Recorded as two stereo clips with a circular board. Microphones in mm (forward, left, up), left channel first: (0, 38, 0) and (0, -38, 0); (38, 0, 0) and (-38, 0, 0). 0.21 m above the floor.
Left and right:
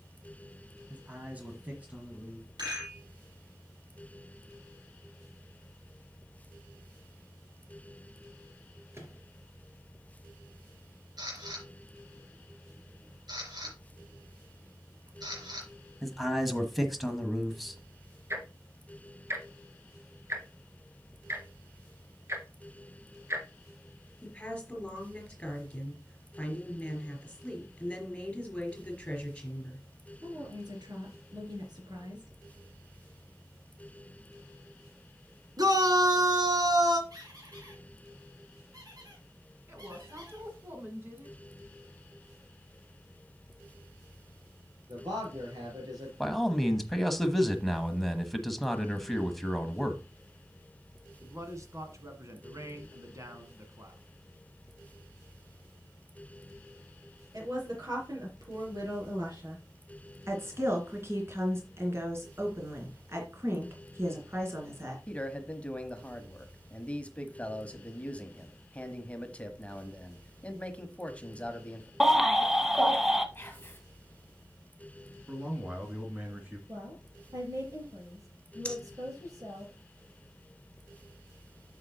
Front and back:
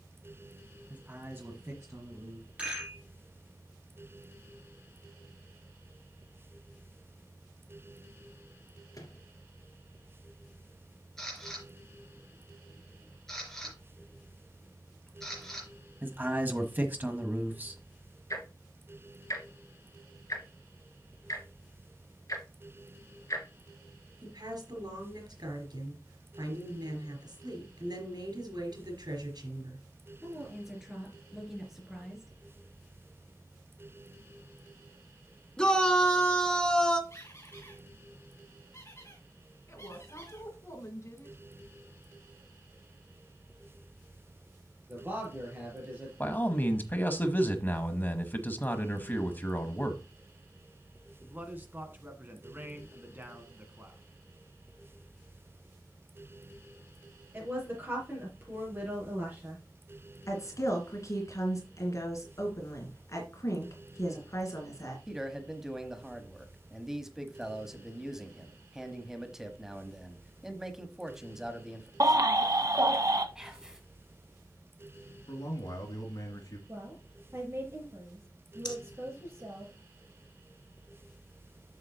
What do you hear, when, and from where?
0.9 s a man speaking: 130° right, 1.1 m; by 2.5 s 155° right, 1.7 m
2.6 s a rattle: 105° right, 5.5 m
8.9 s a microwave: 40° right, 2.5 m
11.2 s a camera shutter: 85° right, 4 m
16.0 s a man speaking: 175° right, 1.2 m
18.3 s ticking: 40° right, 1.6 m
24.2 s a woman speaking: 165° left, 4 m
30.2 s a woman speaking: 95° right, 4 m
35.6 s a shout: 80° right, 2.5 m
37.1 s a squeak: 55° right, 3.5 m
39.7 s a woman speaking: 40° right, 2.5 m
44.9 s a man speaking: 115° right, 5 m
46.2 s a man speaking: 5° left, 1.0 m
51.2 s a man speaking: 120° right, 1.6 m
57.3 s a woman speaking: 120° right, 5 m
60.3 s a woman speaking: 40° right, 2.5 m
65.1 s a man speaking: 110° left, 1.1 m
72.0 s a baby crying: 175° right, 0.9 m
73.3 s whispering: 110° left, 1.6 m
75.3 s a man speaking: 20° right, 2 m
76.7 s a woman speaking: 125° right, 5.5 m
78.7 s breathing: 15° left, 1.2 m